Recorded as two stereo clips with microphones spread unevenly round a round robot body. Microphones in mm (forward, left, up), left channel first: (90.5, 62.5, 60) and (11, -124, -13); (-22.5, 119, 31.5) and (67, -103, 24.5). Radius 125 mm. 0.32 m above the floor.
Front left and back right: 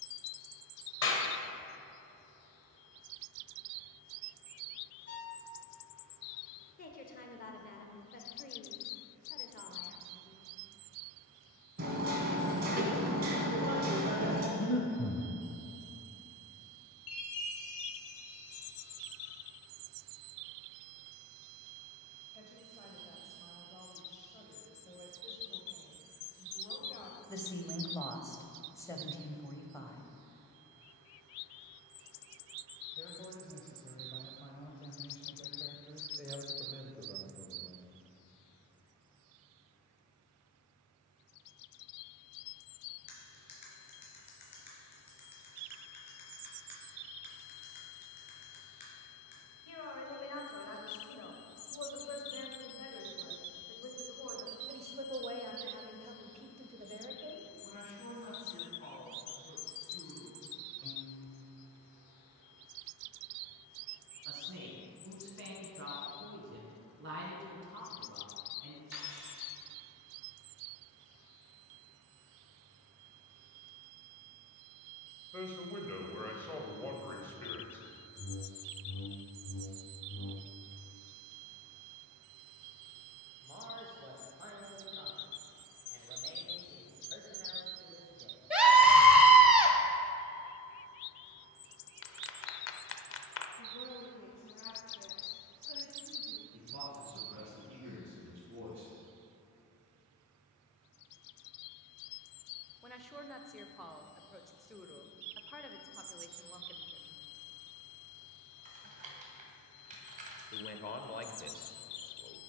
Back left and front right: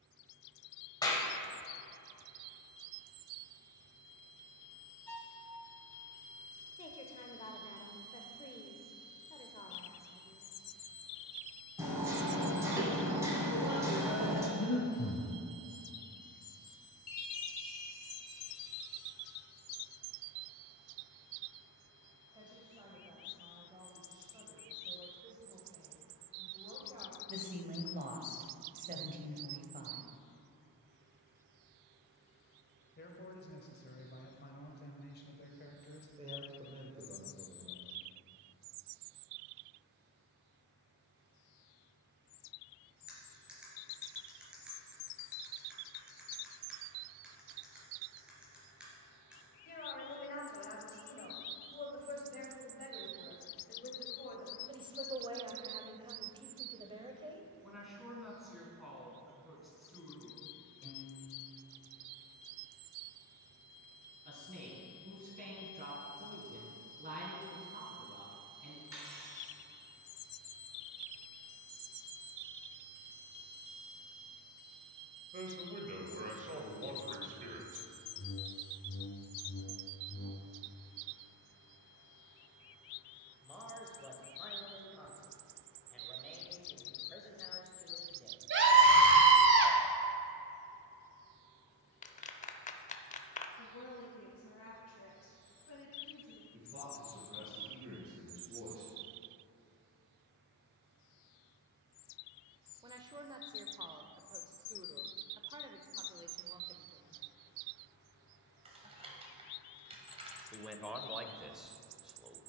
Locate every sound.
1.0 s a clap: 40° left, 1.8 m
5.1 s a violin: 30° left, 1.9 m
6.8 s a woman speaking: 100° left, 1.2 m
11.8 s hammering: 145° right, 1.8 m
14.6 s breathing: 90° left, 2.0 m
17.1 s a chime: 60° left, 3.5 m
22.3 s a woman speaking: straight ahead, 2 m
27.3 s a woman speaking: 20° right, 1.6 m
33.0 s a man speaking: 150° left, 1.7 m
36.2 s a man speaking: 85° right, 1.2 m
43.1 s cutlery clinking: 20° left, 4 m
49.7 s a woman speaking: 70° left, 1.9 m
54.7 s a woman speaking: 130° right, 1.2 m
57.6 s a woman speaking: 20° left, 3.5 m
60.8 s a piano: 25° right, 1.8 m
64.2 s a man speaking: 130° right, 3 m
68.9 s cutlery clinking: 145° right, 3 m
75.3 s a man speaking: 30° right, 1.8 m
78.2 s a whoosh: 75° left, 1.2 m
83.4 s a man speaking: 160° right, 1.6 m
88.5 s a scream: 40° right, 2 m
92.0 s a clap: 70° left, 0.8 m
93.6 s a woman speaking: 85° left, 3.5 m
96.5 s a man speaking: 120° right, 4 m
102.8 s a woman speaking: 90° right, 0.8 m
108.7 s typing on a keyboard: 130° right, 1.7 m
110.5 s a man speaking: 15° left, 1.0 m